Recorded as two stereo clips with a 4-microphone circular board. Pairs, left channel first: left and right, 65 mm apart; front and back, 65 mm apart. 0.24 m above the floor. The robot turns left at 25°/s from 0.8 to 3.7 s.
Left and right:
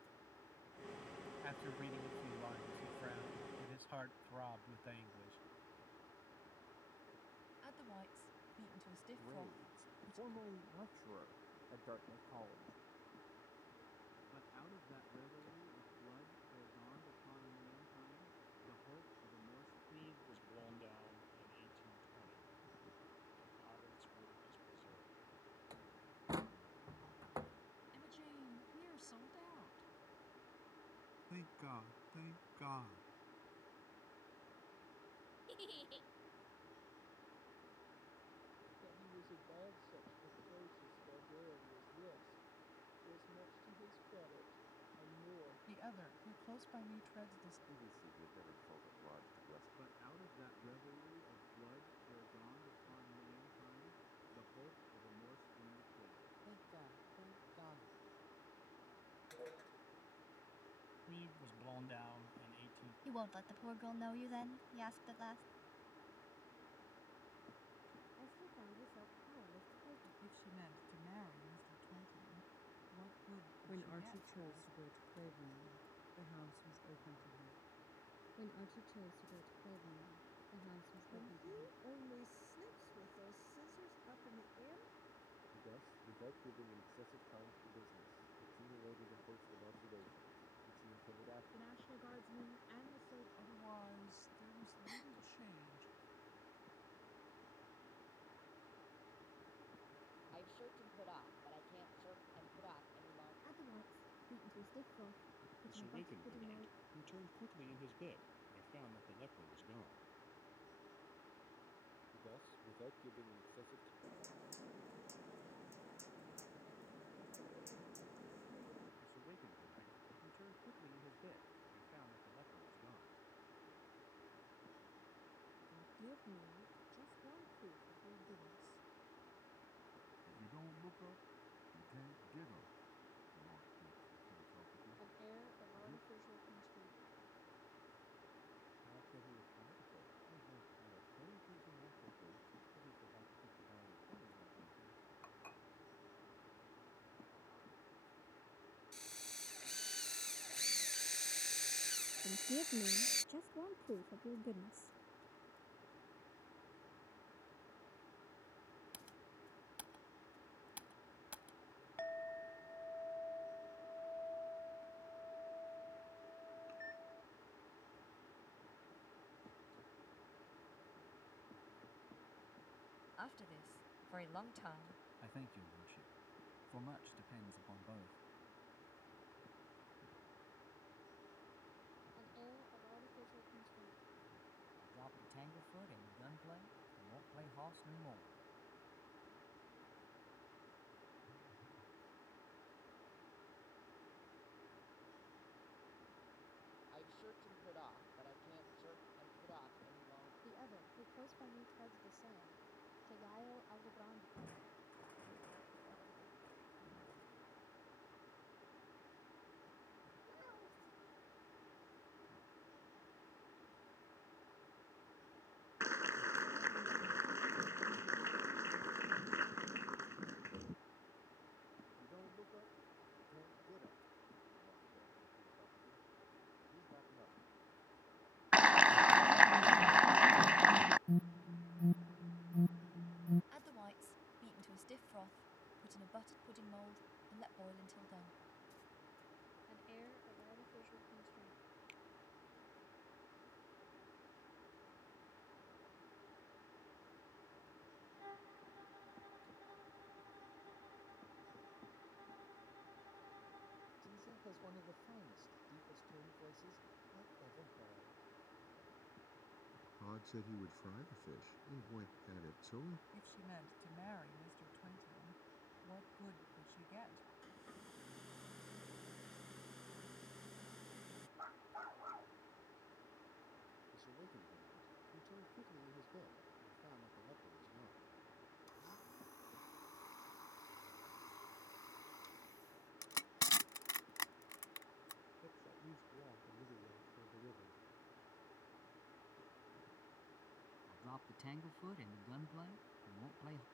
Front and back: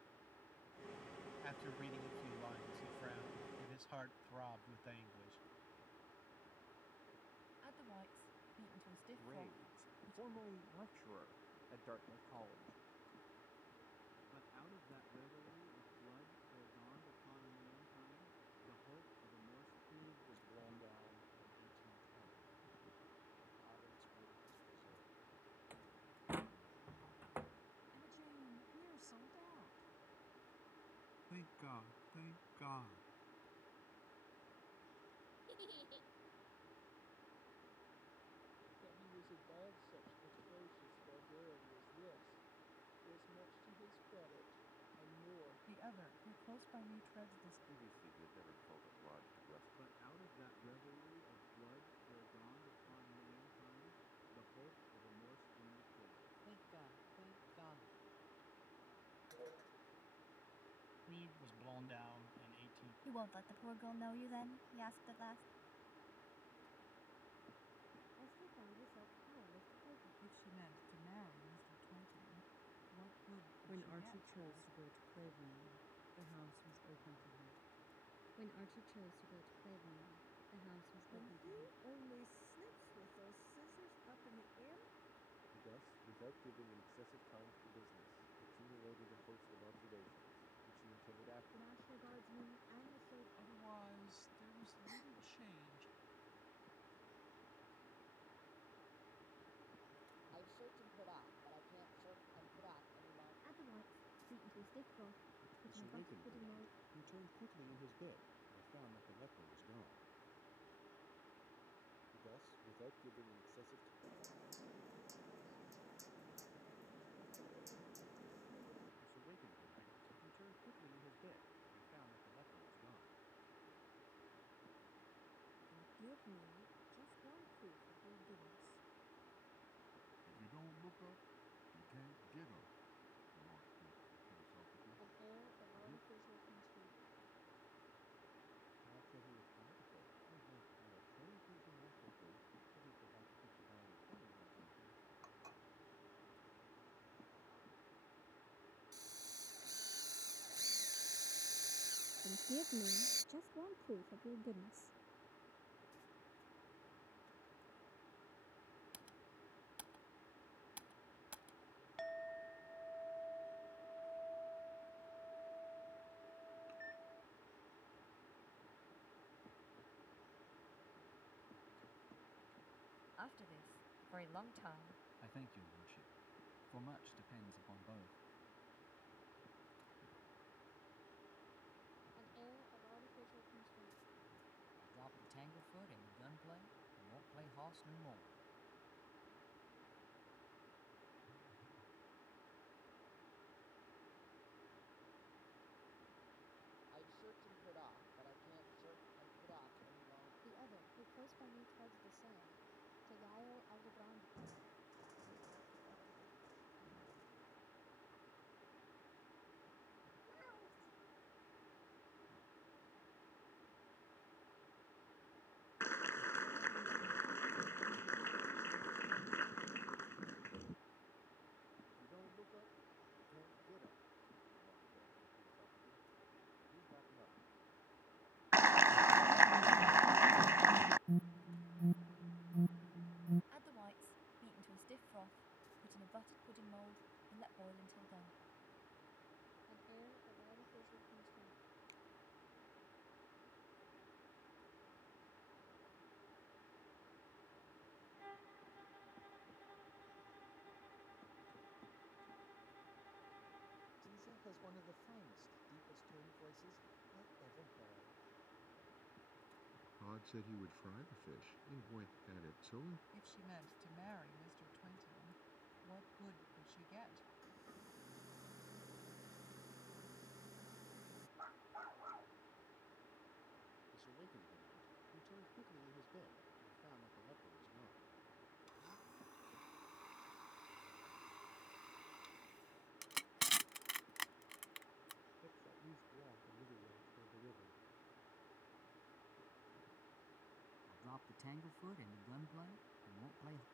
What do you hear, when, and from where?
1.4 s a man speaking: 65° right; by 5.4 s 120° right
7.6 s a woman speaking: 160° left
9.2 s a man speaking: 105° right
14.3 s a man speaking: 135° left
19.9 s a man speaking: straight behind
25.7 s a door slam: 120° right
27.9 s a woman speaking: 175° left
31.3 s a man speaking: 45° right
35.5 s a giggle: straight behind
38.8 s a woman speaking: 95° right
45.7 s a woman speaking: 175° left
47.7 s a man speaking: 115° right
49.8 s a man speaking: 45° right
56.5 s a man speaking: 105° right
59.3 s dishes clattering: straight behind
61.1 s a man speaking: 125° left
63.0 s a woman speaking: 15° right
68.2 s a woman speaking: 150° right
70.2 s a woman speaking: 45° right
73.7 s a woman speaking: 135° left
78.4 s a woman speaking: 95° left
81.1 s a woman speaking: 130° right
85.5 s a man speaking: 95° right
91.5 s a woman speaking: 175° left
93.4 s a woman speaking: 100° left
94.9 s a gasp: straight behind
100.3 s a woman speaking: 165° left
103.4 s a woman speaking: 110° left
105.7 s a man speaking: 175° right
112.1 s a man speaking: 155° left
114.0 s knocking: 145° right
119.0 s a man speaking: 135° right
125.7 s a woman speaking: 130° right
130.3 s a man speaking: 95° right
135.0 s a woman speaking: straight behind
138.8 s a man speaking: 155° right
145.2 s dishes clattering: 155° left
148.9 s a drill: 170° left
152.2 s a woman speaking: 145° left
158.9 s typing on a keyboard: 135° right
162.0 s a clink: 75° left
166.7 s a microwave: 135° right
173.2 s a woman speaking: 170° left
175.2 s a man speaking: 55° right
182.2 s a woman speaking: 100° right
184.8 s a man speaking: 90° right
191.3 s a phone buzzing: 105° left
196.9 s a woman speaking: 170° left
200.4 s a woman speaking: 170° right
204.4 s crushing: 160° left
210.2 s a child speaking: 100° right
215.8 s a clap: 45° right
221.9 s a man speaking: 135° right
228.5 s a clap: 155° right
231.1 s an alarm: 150° left
233.5 s a woman speaking: 175° right
239.7 s a woman speaking: 170° right
241.9 s a finger snap: 165° right
248.2 s a violin: 115° right
254.0 s a man speaking: 85° right
260.0 s a man speaking: 110° left
263.1 s a woman speaking: 115° left
267.4 s a hair dryer: 170° left
271.4 s a dog barking: 135° right
273.9 s a man speaking: 85° right
278.7 s a blender: 105° left
283.0 s crushing: 90° left
285.4 s a man speaking: 135° left
290.9 s a man speaking: 160° right